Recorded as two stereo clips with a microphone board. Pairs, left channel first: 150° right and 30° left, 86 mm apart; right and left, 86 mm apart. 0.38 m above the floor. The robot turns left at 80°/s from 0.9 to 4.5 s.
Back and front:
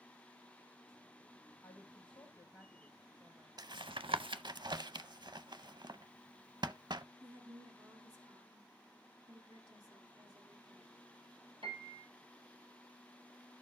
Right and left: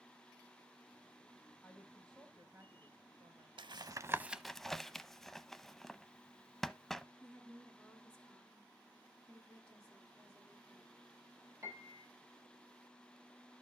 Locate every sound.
1.6 s a woman speaking: 140° right, 1.8 m; by 3.5 s 75° left, 1.8 m
3.6 s tapping: 70° left, 0.5 m; by 7.0 s 5° right, 0.5 m
7.2 s a woman speaking: 10° right, 4.5 m
11.6 s a piano: 35° left, 4 m